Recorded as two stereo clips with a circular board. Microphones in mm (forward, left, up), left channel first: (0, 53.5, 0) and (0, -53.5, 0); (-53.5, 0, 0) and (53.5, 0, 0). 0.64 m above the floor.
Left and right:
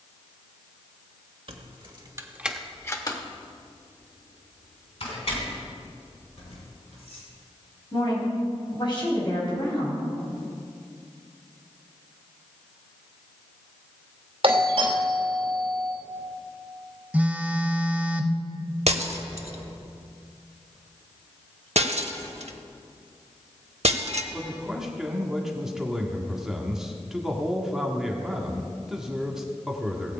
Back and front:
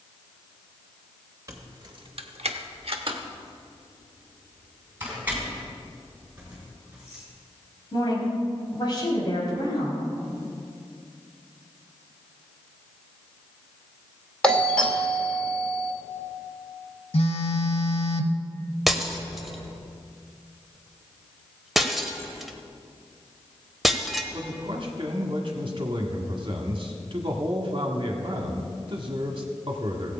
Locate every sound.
1.5 s keys jangling: 60° right, 1.5 m; by 7.2 s 75° left, 6 m
7.9 s a woman speaking: 135° left, 4.5 m
14.4 s a doorbell: 100° right, 2 m
17.1 s a phone buzzing: 165° right, 0.8 m
18.9 s breaking glass: 90° right, 0.8 m
24.3 s a man speaking: 5° right, 1.6 m